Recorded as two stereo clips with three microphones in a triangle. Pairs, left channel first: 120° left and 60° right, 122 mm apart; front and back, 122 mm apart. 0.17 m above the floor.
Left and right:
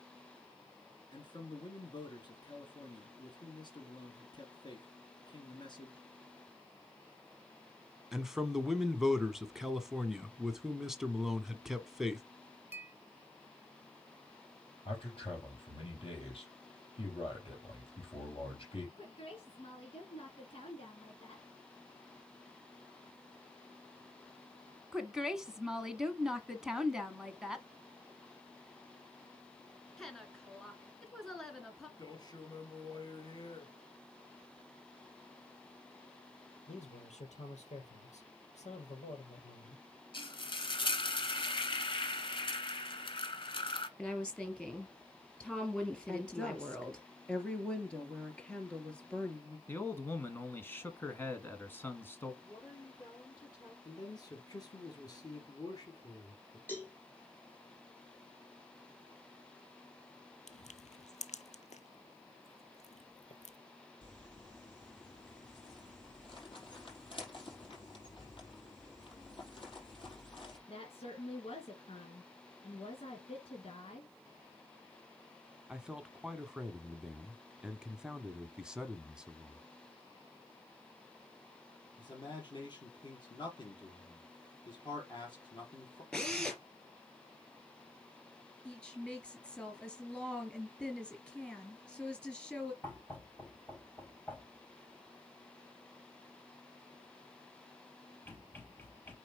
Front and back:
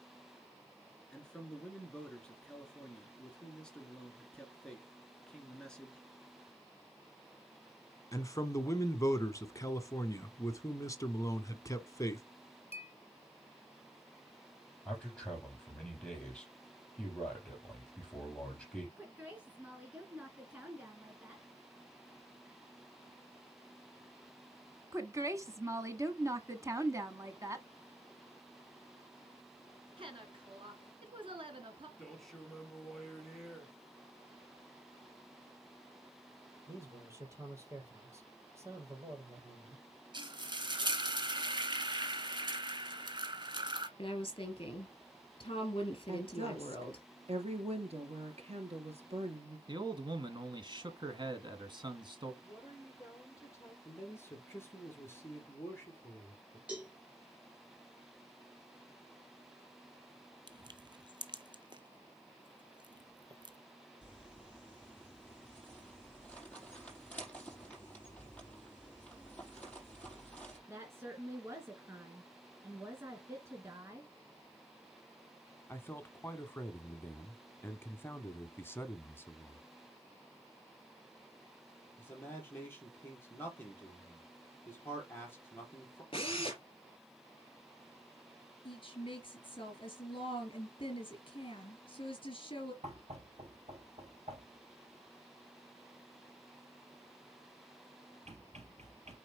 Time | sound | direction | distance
1.1 | a man speaking | 80° left | 2.5 m
8.1 | a man speaking | 25° left | 1.1 m
12.7 | a clink | 20° left | 1.5 m
14.8 | a man speaking | 80° left | 6.5 m
19.0 | a woman speaking | 105° left | 2.5 m
24.9 | a woman speaking | 140° right | 1.2 m
30.0 | a woman speaking | 155° right | 2.5 m
32.0 | a man speaking | 85° left | 2.0 m
36.7 | a man speaking | 115° left | 3.5 m
40.1 | frying | 145° left | 1.3 m
44.0 | a woman speaking | 40° left | 3 m
46.1 | a woman speaking | 160° right | 2.5 m
49.7 | a man speaking | straight behind | 1.8 m
52.4 | a woman speaking | 65° left | 5.5 m
53.9 | a man speaking | 65° left | 4 m
56.7 | a cowbell | 45° left | 3.5 m
60.5 | crushing | 130° left | 0.7 m
64.0 | crumpling | 75° left | 5.5 m
70.7 | a woman speaking | 115° left | 1.9 m
75.7 | a man speaking | 10° left | 1.0 m
82.0 | a man speaking | 70° left | 5 m
86.1 | a drill | 40° left | 4 m
88.7 | a woman speaking | 40° left | 3 m
92.8 | knocking | 165° right | 4 m